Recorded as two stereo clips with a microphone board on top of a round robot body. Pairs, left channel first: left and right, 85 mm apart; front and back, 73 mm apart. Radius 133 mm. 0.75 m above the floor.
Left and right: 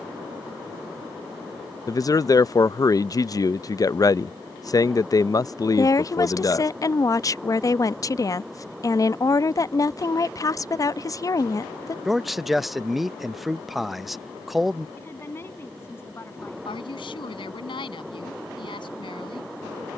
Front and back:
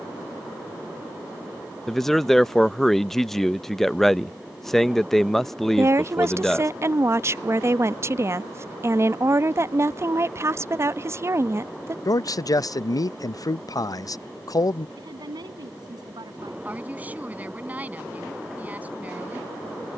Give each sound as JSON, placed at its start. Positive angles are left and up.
{"t": 1.9, "sound": "a man speaking", "azimuth_deg": 85}
{"t": 5.8, "sound": "a woman speaking", "azimuth_deg": 130}
{"t": 12.1, "sound": "a man speaking", "azimuth_deg": -5}
{"t": 15.0, "sound": "a woman speaking", "azimuth_deg": 150}
{"t": 16.6, "sound": "a woman speaking", "azimuth_deg": 110}